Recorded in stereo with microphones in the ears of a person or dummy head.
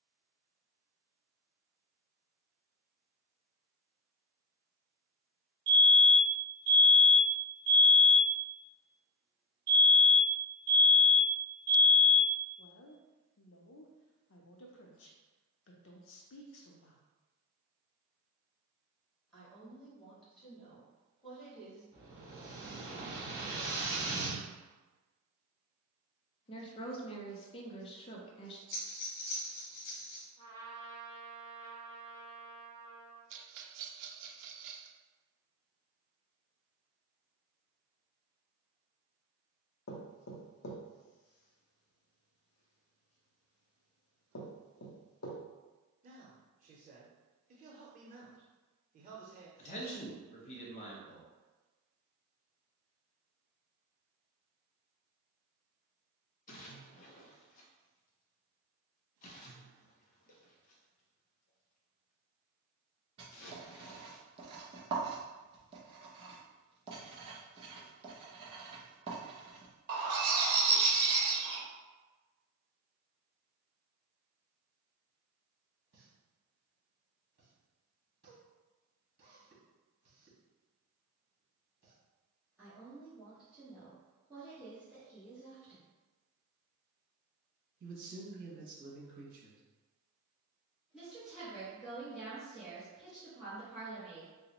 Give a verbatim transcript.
Well, no, I won't approach. But don't speak so loud. I only want to know what it is. Nurse Rosemary's fingers shook as she... Now, she said, if you'll help me mount. He held his hand... Attention, repeated my uncle. I only want to know what it is that he is after. He would soon be amidst living creatures. Mister Tedrick, going downstairs, pitched upon the parlour maid.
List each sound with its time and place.
5.7 s a fire alarm: 15° right (ahead or behind), 1.3 m
12.6 s a woman speaking: 65° left (ahead or behind), 0.5 m
19.3 s a woman speaking: 5° left (ahead or behind), 1.9 m
21.9 s an explosion: 15° right (ahead or behind), 1.5 m
26.5 s a woman speaking: 30° left (ahead or behind), 0.6 m
28.7 s breathing: 50° left (ahead or behind), 0.9 m
30.4 s a trumpet: 15° left (ahead or behind), 1.3 m
33.3 s a rattle: 65° right (ahead or behind), 0.6 m
39.9 s knocking: 65° left (ahead or behind), 0.5 m
46.0 s a man speaking: 40° right (ahead or behind), 0.7 m
49.6 s a man speaking: 40° left (ahead or behind), 1.0 m
56.5 s a splash: 45° left (ahead or behind), 0.7 m
63.2 s writing: 25° right (ahead or behind), 0.7 m
69.9 s a bird: 45° right (ahead or behind), 0.9 m
75.9 s a pop: 40° right (ahead or behind), 1.4 m
82.6 s a woman speaking: 5° right (ahead or behind), 1.3 m
87.8 s a man speaking: 40° right (ahead or behind), 1.4 m
90.9 s a woman speaking: centre (ahead or behind), 0.8 m